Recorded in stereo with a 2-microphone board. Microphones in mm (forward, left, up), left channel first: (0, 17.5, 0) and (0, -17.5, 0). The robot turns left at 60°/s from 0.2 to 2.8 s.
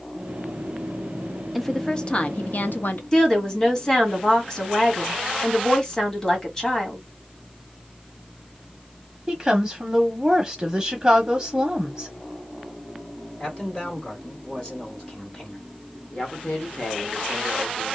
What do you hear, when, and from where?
1.6 s a woman speaking: 175° left, 0.6 m; by 3.0 s 100° left, 0.6 m
3.1 s a woman speaking: 20° left (ahead or behind), 1.4 m
9.3 s a woman speaking: 5° right (ahead or behind), 0.9 m
13.4 s a man speaking: 35° left (ahead or behind), 1.3 m
16.1 s a man speaking: 45° left (ahead or behind), 1.4 m